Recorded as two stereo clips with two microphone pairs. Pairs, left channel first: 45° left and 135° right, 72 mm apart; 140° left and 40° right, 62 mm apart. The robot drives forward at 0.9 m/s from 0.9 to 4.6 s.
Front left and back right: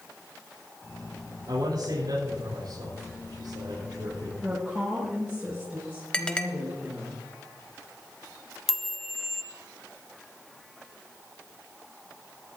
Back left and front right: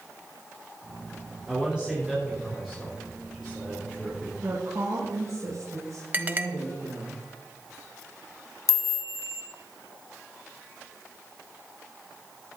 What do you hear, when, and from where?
1.5 s a man speaking: 115° right, 4 m; by 4.3 s 140° right, 5.5 m
4.4 s a woman speaking: 60° right, 5.5 m
6.1 s a clink: 20° right, 1.0 m
8.7 s a chime: 140° left, 1.7 m